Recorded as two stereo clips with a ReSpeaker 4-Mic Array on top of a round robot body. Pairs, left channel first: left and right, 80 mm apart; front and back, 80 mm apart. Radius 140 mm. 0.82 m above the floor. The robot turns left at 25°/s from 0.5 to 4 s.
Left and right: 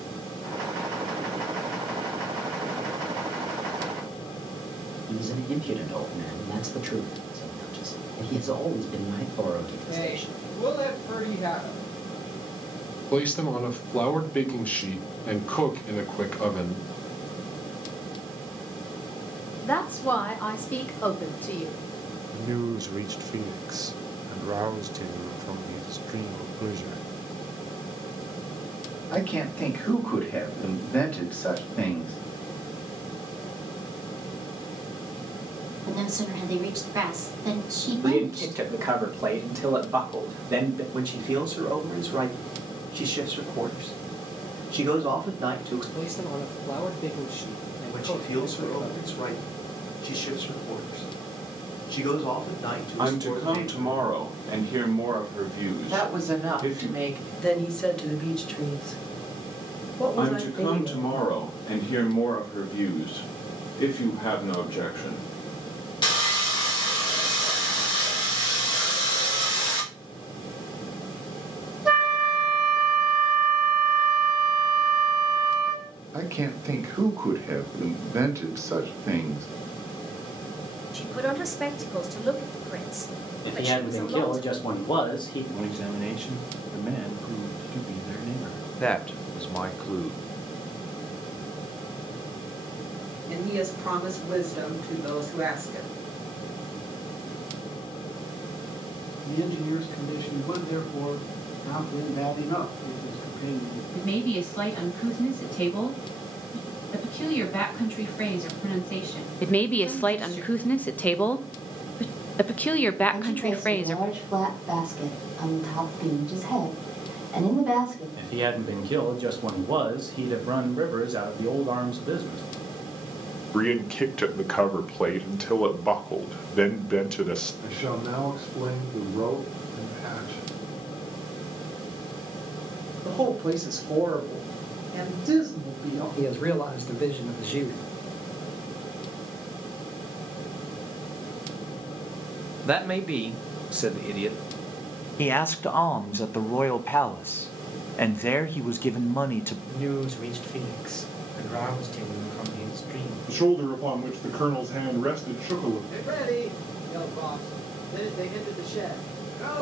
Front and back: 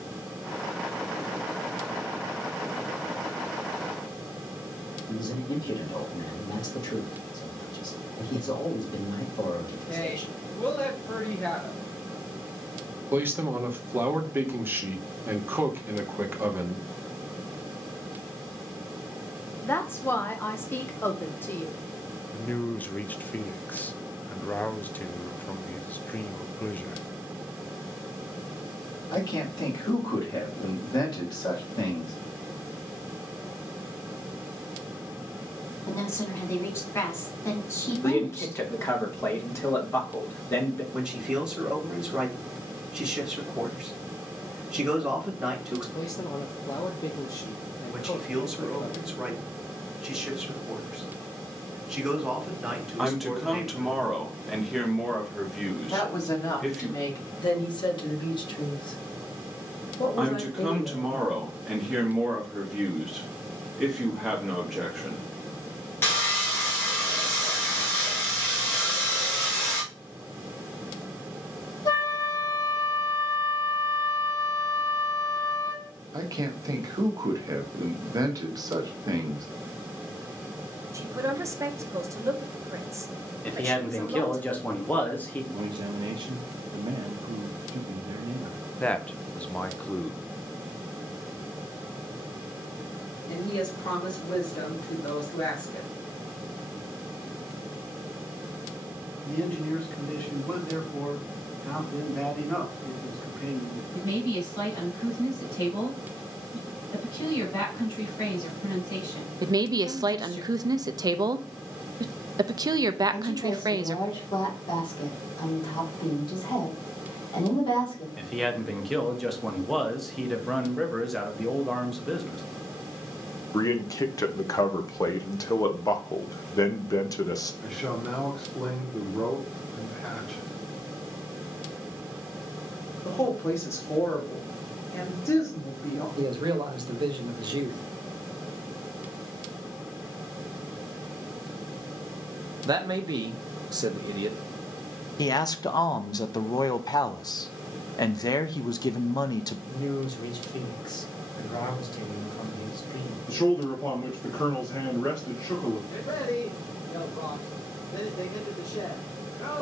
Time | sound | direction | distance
5.1 | a man speaking | 15° right | 2.0 m
9.9 | a woman speaking | 65° left | 1.1 m
13.1 | a man speaking | 145° left | 1.1 m
19.6 | a woman speaking | 35° left | 0.8 m
22.3 | a man speaking | 65° right | 0.6 m
29.1 | a man speaking | 20° left | 2.5 m
35.9 | a woman speaking | 50° right | 2 m
38.0 | a man speaking | 45° right | 1.4 m
40.9 | a man speaking | 100° right | 1.6 m
46.0 | a man speaking | 35° left | 0.8 m
47.9 | a man speaking | 100° left | 1.9 m
53.0 | a man speaking | 90° right | 1.4 m
55.9 | a woman speaking | 35° right | 2 m
57.4 | a woman speaking | 10° left | 1.6 m
60.2 | a man speaking | 95° left | 1.2 m
66.0 | sawing | 65° left | 1.3 m
71.8 | a flute | 10° right | 2.5 m
76.1 | a man speaking | 140° right | 1.0 m
80.9 | a man speaking | straight behind | 1.0 m
83.4 | a man speaking | 70° left | 1.1 m
85.5 | a man speaking | 170° right | 0.8 m
88.8 | a man speaking | 40° left | 0.7 m
93.3 | a woman speaking | 30° right | 1.4 m
99.2 | a man speaking | 70° left | 2 m
103.9 | a woman speaking | 30° left | 3 m
109.4 | a woman speaking | 160° left | 0.6 m
113.1 | a woman speaking | 15° right | 2 m
118.2 | a man speaking | 85° right | 1.1 m
123.5 | a man speaking | 15° left | 0.9 m
127.6 | a man speaking | 85° right | 1.3 m
133.1 | a woman speaking | 55° right | 1.6 m
136.2 | a man speaking | 160° left | 1.0 m
142.7 | a man speaking | 165° right | 0.7 m
145.2 | a man speaking | 30° left | 0.6 m
149.7 | a man speaking | 10° left | 1.3 m
153.3 | a man speaking | 40° right | 2.5 m
155.9 | a man speaking | 10° left | 2.5 m